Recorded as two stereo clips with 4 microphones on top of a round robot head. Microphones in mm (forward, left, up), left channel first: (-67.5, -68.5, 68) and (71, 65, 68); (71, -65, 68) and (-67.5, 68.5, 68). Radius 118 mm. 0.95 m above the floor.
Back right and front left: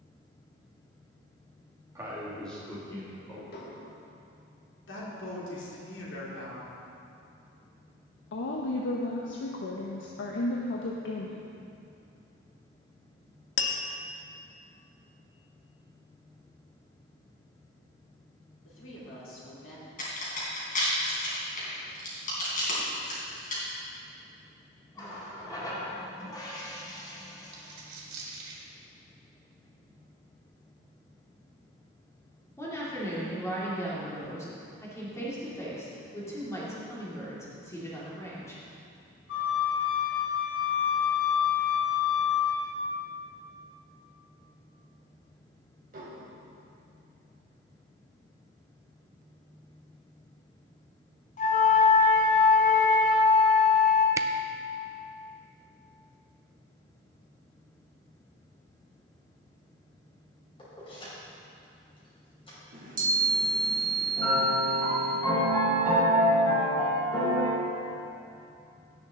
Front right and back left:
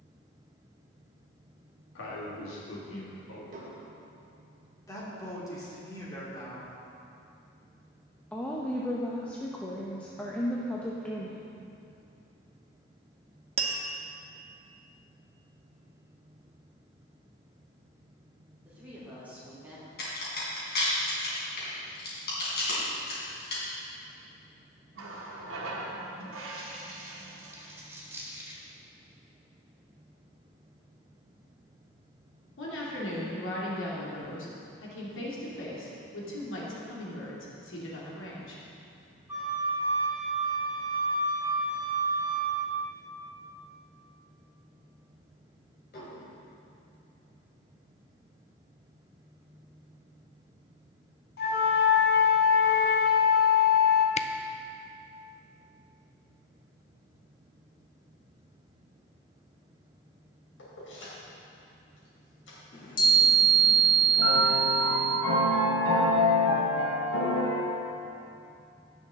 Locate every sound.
1.9 s a man speaking: 30° right, 1.5 m; by 3.4 s 65° right, 3.5 m
3.5 s dishes clattering: 175° right, 1.7 m
4.9 s a man speaking: 120° right, 2.5 m
8.3 s a woman speaking: 130° right, 0.9 m
13.6 s tapping: 165° right, 0.8 m
18.6 s a woman speaking: 140° right, 3.5 m
20.0 s a crack: 85° right, 3.5 m
24.9 s a running tap: 150° left, 1.5 m
27.5 s a dropped coin: 60° left, 1.7 m
32.6 s a woman speaking: 60° right, 2.5 m
39.3 s a flute: 145° right, 3 m
45.9 s dishes clattering: 5° right, 3 m
51.4 s a flute: 85° right, 0.9 m
54.2 s a camera shutter: 20° right, 0.6 m
60.6 s keys jangling: 70° right, 3.5 m
62.7 s a chime: straight ahead, 3 m
64.2 s a piano: 60° right, 3.5 m